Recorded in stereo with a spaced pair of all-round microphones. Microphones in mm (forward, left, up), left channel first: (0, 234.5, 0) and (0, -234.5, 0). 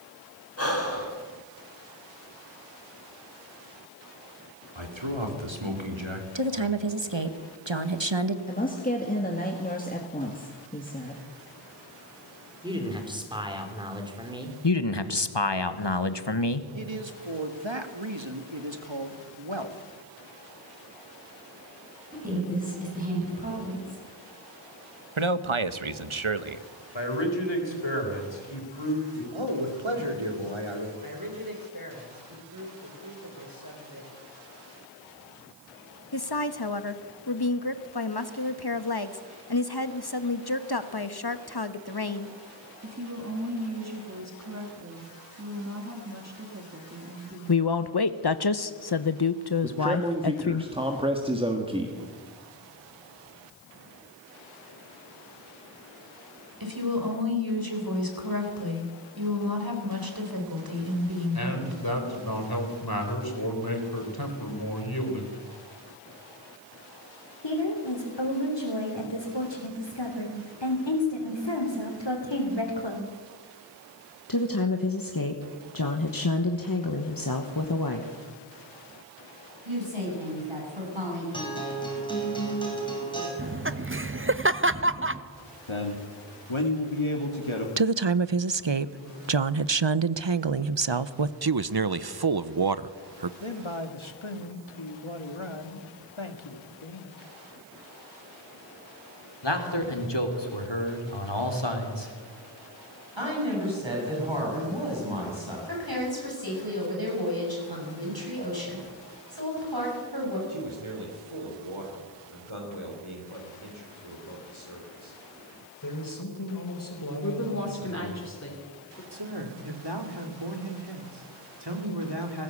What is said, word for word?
I threw off the smoking jacket. To the time of his escape, John had shunned it. I must get in the night nurse at once, he said. You didn't have to spy out knowledge from me. You didn't have to spy out knowledge from me. It is for that reason it is called wealth. I think this is the hand of Providence. For no pious reason, surely. By rigid experiments, he proved the... Oh, with pleasure, dear boy, I will. By rigid experiments, he proved the truth of his salvation. His sides, however, were being gripped by a muscular pair of legs, and his head was suddenly jerked up by a sharp tug at the rein. If you will only manage your voice correctly, you will not have much difficulty in... We won't wait, Duchess, said the Duke to his wife at three... Tom pressed his own key. If you will only use your voice correctly, you will not have much difficulty in being heard. And that does not help matters or make her temper more yielding. Peter was overjoyed at this fortunate discovery, and instantly set himself to obtain the red cloak. To the time of his escape, John had shunned entangling himself with a wife. You say things that's for falling. Then, when you will be able to get away? To the time of his escape, John had shunned entangling himself with... She was nearly full of water. Her... Then by the spring to Bloody Run, thank you. Laughter and jokes were heard on all sides. I never said that Harvard was my son. Her parents were safely over their voyage on the wintry ocean, so a part of her work... She was nearly full of water, her gunwale being but an inch or two above the surface. There was something almost bloody. Reuben watched him anxiously. But sir, if thou hast borne him hence, tell me where thou hast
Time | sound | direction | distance
0.6 | breathing | 30° left (ahead or behind) | 4.5 m
4.8 | a man speaking | 70° right (ahead or behind) | 3.5 m
6.3 | a woman speaking | 65° right (ahead or behind) | 1.5 m
8.5 | a woman speaking | 15° left (ahead or behind) | 2.0 m
12.6 | a man speaking | 10° right (ahead or behind) | 3.5 m
14.6 | a man speaking | 60° left (ahead or behind) | 1.3 m
16.7 | a man speaking | 70° right (ahead or behind) | 1.9 m
22.1 | a woman speaking | 15° right (ahead or behind) | 9 m
25.2 | a man speaking | 85° right | 1.0 m
26.9 | a man speaking | 65° left (ahead or behind) | 4.5 m
29.3 | a man speaking | 75° right (ahead or behind) | 3 m
31.0 | a man speaking | 45° right (ahead or behind) | 5 m
36.1 | a woman speaking | 55° left (ahead or behind) | 1.4 m
42.8 | a woman speaking | 35° right (ahead or behind) | 2.5 m
47.5 | a woman speaking | 55° left (ahead or behind) | 0.7 m
49.6 | a man speaking | 10° right (ahead or behind) | 1.5 m
56.6 | a woman speaking | 50° right (ahead or behind) | 4 m
61.4 | a man speaking | 50° left (ahead or behind) | 4 m
67.4 | a woman speaking | 60° left (ahead or behind) | 3.5 m
74.3 | a woman speaking | 45° left (ahead or behind) | 1.3 m
79.7 | a woman speaking | 80° right | 8 m
81.3 | a guitar | 10° left (ahead or behind) | 6 m
83.4 | laughter | 25° right (ahead or behind) | 0.9 m
85.7 | a man speaking | 85° left | 2 m
87.8 | a woman speaking | 65° right (ahead or behind) | 0.8 m
91.4 | a man speaking | 50° right (ahead or behind) | 0.7 m
93.4 | a man speaking | 80° left | 2 m
99.4 | a man speaking | 60° left (ahead or behind) | 3.5 m
103.2 | a woman speaking | 70° right (ahead or behind) | 8 m
105.7 | a woman speaking | 50° right (ahead or behind) | 8 m
110.5 | a man speaking | 90° right | 3.5 m
115.8 | a man speaking | 45° left (ahead or behind) | 4.5 m
117.2 | a woman speaking | 35° left (ahead or behind) | 4 m
119.1 | a man speaking | 55° right (ahead or behind) | 3 m